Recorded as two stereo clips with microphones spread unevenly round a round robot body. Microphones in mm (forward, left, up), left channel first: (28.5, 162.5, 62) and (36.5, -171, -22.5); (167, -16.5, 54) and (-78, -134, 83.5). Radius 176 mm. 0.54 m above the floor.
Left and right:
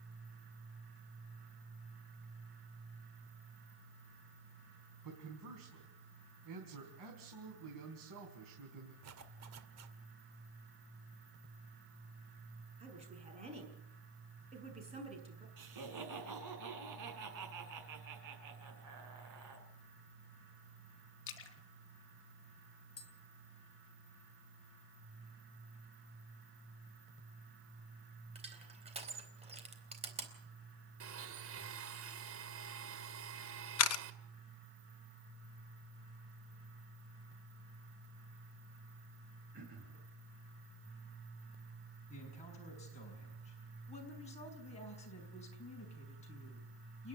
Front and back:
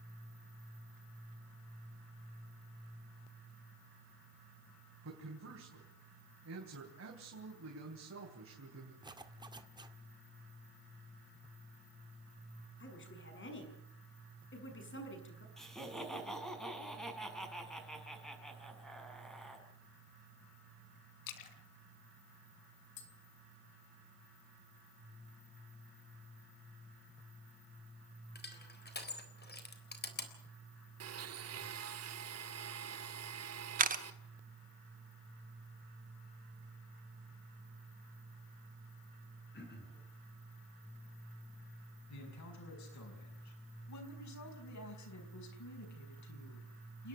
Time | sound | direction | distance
5.0 | a man speaking | 115° right | 4 m
9.0 | a zipper | 80° right | 1.9 m
12.8 | a woman speaking | 20° right | 6.5 m
15.6 | laughter | 65° right | 6.5 m
21.3 | a splash | 35° left | 2 m
23.0 | tapping | 25° left | 3.5 m
28.4 | crushing | 25° right | 3.5 m
31.0 | a blender | 125° right | 1.8 m
33.8 | a camera shutter | 145° left | 0.6 m
39.5 | throat clearing | 25° right | 6 m
42.1 | a man speaking | 20° left | 5.5 m
43.9 | a woman speaking | 15° left | 5 m